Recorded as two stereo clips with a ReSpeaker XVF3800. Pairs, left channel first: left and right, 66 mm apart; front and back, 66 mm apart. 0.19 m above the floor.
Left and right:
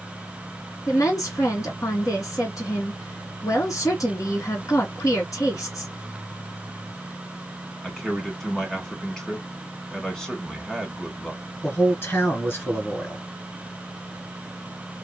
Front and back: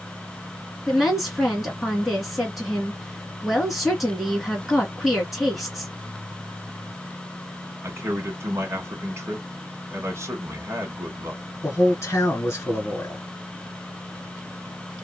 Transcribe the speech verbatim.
The man's friend upon this said to him, "Well, certainly you have got queer tastes." I carried it through my African trip, and I certainly had good luck. The whole town was full of oil.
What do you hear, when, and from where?
0.9 s a woman speaking: 95° left, 2 m
7.8 s a man speaking: 170° left, 1.4 m
11.6 s a man speaking: 40° left, 2.0 m